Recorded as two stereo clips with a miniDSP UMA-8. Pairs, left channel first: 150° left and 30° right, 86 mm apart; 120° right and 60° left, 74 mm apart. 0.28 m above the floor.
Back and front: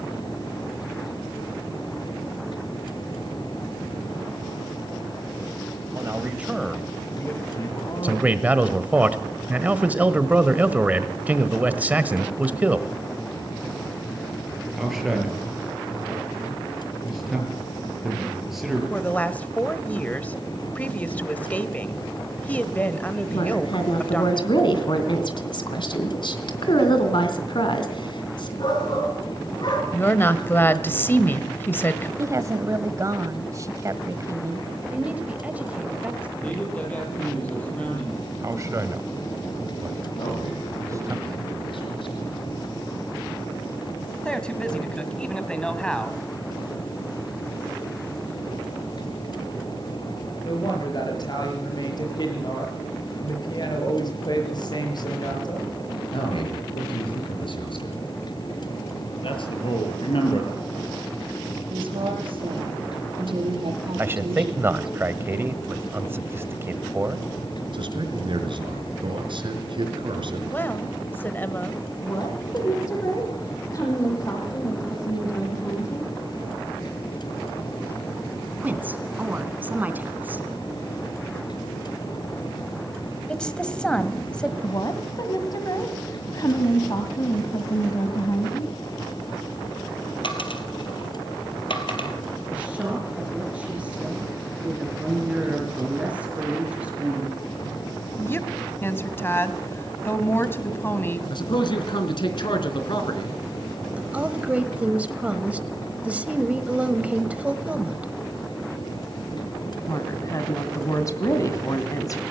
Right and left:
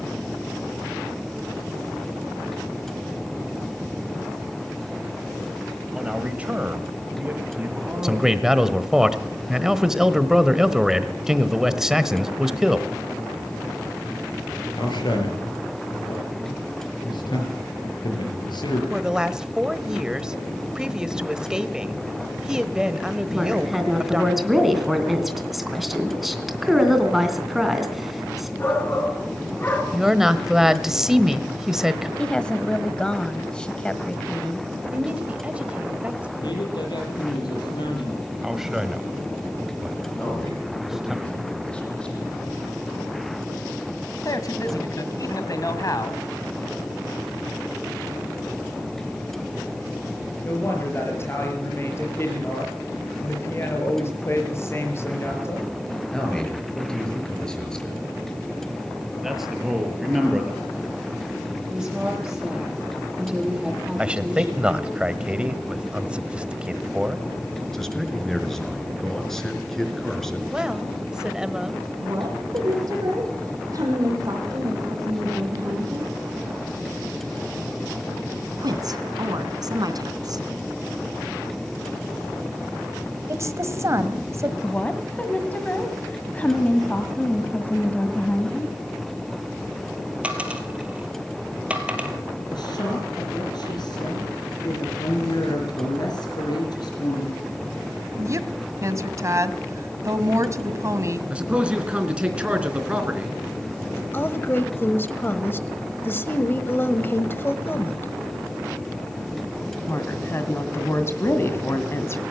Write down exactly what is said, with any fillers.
Some great battles were fought, and Alfred's elder brother Ethelred, king of the West Saxons, was killed. For the last four years, previous to escaping, he had been under the yoke had not of the words ready for an answer to this question, which took her a little by surprise. You're not glad to see me, he said. He hasn't really gone, she kept repeating. You need to be educated, that's all. How should I know? They're too busy to cook, even if they know how. No wonder that Italian remained dictated art. The piano always played the same sonata. Tell me, what do you think of this youngster? That's the goal. Remember that. It's hard to say until you have. I should think not, cried Katie with unsophisticated horror. Suspecting their design, go and send Kid Carson. Well, said Emma. What? Did Mister Ray come and talk to him and listen to him? Quince, or semitones. It's the son, said what? Said Mister Ray, coming in softly and closing the door behind him. The shock at what she said was immeasurably less courageous for me. Yep, answered Tad, though more to the pony. I suppose you've come to take charge of the property. Of all the great things promised, the scenery alone came to fulfillment. Margaret had not the words ready for an answer.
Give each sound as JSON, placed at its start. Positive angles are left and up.
{"t": 6.0, "sound": "a man speaking", "azimuth_deg": -15, "distance_m": 1.8}
{"t": 8.0, "sound": "a man speaking", "azimuth_deg": -10, "distance_m": 1.2}
{"t": 14.8, "sound": "a man speaking", "azimuth_deg": -115, "distance_m": 6.5}
{"t": 18.9, "sound": "a woman speaking", "azimuth_deg": 120, "distance_m": 1.0}
{"t": 23.3, "sound": "a woman speaking", "azimuth_deg": 145, "distance_m": 3.0}
{"t": 28.6, "sound": "a shout", "azimuth_deg": 175, "distance_m": 4.0}
{"t": 29.9, "sound": "a woman speaking", "azimuth_deg": 135, "distance_m": 1.3}
{"t": 32.2, "sound": "a woman speaking", "azimuth_deg": -50, "distance_m": 1.2}
{"t": 34.9, "sound": "a woman speaking", "azimuth_deg": 15, "distance_m": 1.2}
{"t": 36.4, "sound": "a man speaking", "azimuth_deg": -135, "distance_m": 6.5}
{"t": 38.4, "sound": "a man speaking", "azimuth_deg": -20, "distance_m": 1.6}
{"t": 40.2, "sound": "a man speaking", "azimuth_deg": 165, "distance_m": 9.0}
{"t": 44.2, "sound": "a man speaking", "azimuth_deg": -130, "distance_m": 2.0}
{"t": 50.4, "sound": "a woman speaking", "azimuth_deg": -175, "distance_m": 5.0}
{"t": 56.1, "sound": "a man speaking", "azimuth_deg": 160, "distance_m": 5.5}
{"t": 59.2, "sound": "a man speaking", "azimuth_deg": 145, "distance_m": 5.0}
{"t": 61.7, "sound": "a woman speaking", "azimuth_deg": -25, "distance_m": 6.5}
{"t": 64.0, "sound": "a man speaking", "azimuth_deg": 0, "distance_m": 1.1}
{"t": 67.7, "sound": "a man speaking", "azimuth_deg": -35, "distance_m": 4.5}
{"t": 70.5, "sound": "a woman speaking", "azimuth_deg": 125, "distance_m": 1.2}
{"t": 72.0, "sound": "a woman speaking", "azimuth_deg": 100, "distance_m": 9.0}
{"t": 78.6, "sound": "a woman speaking", "azimuth_deg": 40, "distance_m": 2.5}
{"t": 83.3, "sound": "a woman speaking", "azimuth_deg": 75, "distance_m": 1.7}
{"t": 84.6, "sound": "a woman speaking", "azimuth_deg": 175, "distance_m": 1.6}
{"t": 90.2, "sound": "a dropped coin", "azimuth_deg": 135, "distance_m": 3.0}
{"t": 92.5, "sound": "a woman speaking", "azimuth_deg": -105, "distance_m": 4.5}
{"t": 98.2, "sound": "a woman speaking", "azimuth_deg": 95, "distance_m": 1.7}
{"t": 101.3, "sound": "a man speaking", "azimuth_deg": 135, "distance_m": 3.0}
{"t": 104.0, "sound": "a woman speaking", "azimuth_deg": -90, "distance_m": 1.3}
{"t": 109.9, "sound": "a woman speaking", "azimuth_deg": -170, "distance_m": 2.0}